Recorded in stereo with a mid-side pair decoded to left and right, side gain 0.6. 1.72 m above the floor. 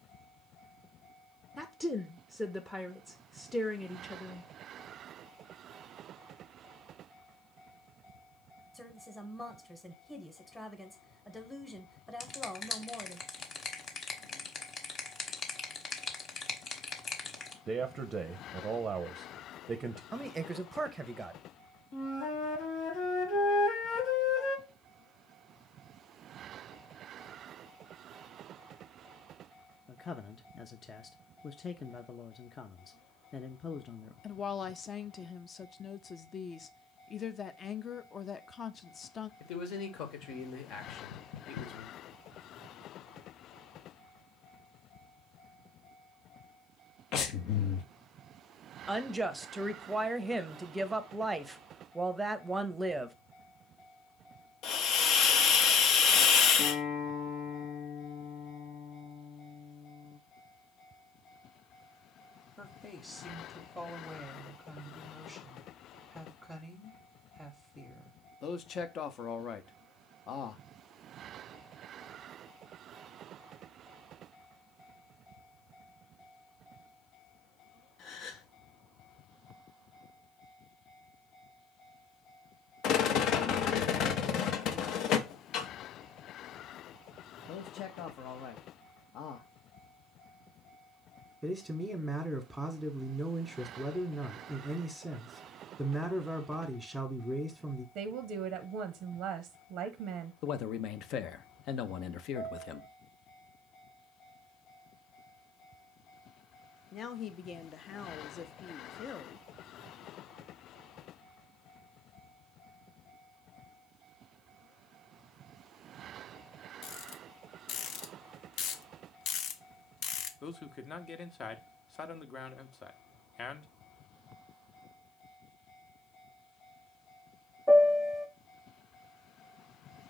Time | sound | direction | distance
1.6 | a woman speaking | 5° left | 0.7 m
8.7 | a woman speaking | 5° left | 1.1 m
12.2 | a finger snap | 40° left | 1.2 m
17.7 | a man speaking | 40° right | 0.5 m
20.1 | a man speaking | 25° right | 0.6 m
21.9 | a flute | 65° left | 1.5 m
29.9 | a man speaking | 30° left | 0.6 m
34.2 | a woman speaking | 30° left | 0.6 m
39.4 | a man speaking | 65° left | 1.3 m
40.9 | knocking | 70° left | 1.6 m
47.1 | breathing | 60° left | 0.8 m
48.9 | a woman speaking | 20° right | 0.7 m
54.6 | a hiss | 55° left | 0.7 m
56.6 | a guitar | 65° left | 0.8 m
62.6 | a woman speaking | straight ahead | 0.9 m
68.4 | a man speaking | 45° left | 0.8 m
78.0 | a gasp | 50° left | 0.7 m
82.8 | a rattle | 60° left | 0.7 m
87.5 | a man speaking | 60° left | 0.7 m
91.4 | a man speaking | 10° right | 1.0 m
98.0 | a woman speaking | 60° right | 0.5 m
100.4 | a man speaking | 60° left | 0.6 m
102.3 | a piano | 60° left | 1.2 m
106.9 | a woman speaking | 40° left | 0.6 m
116.8 | a rattle | 60° left | 0.6 m
120.4 | a man speaking | 35° left | 0.7 m
127.7 | a piano | straight ahead | 0.9 m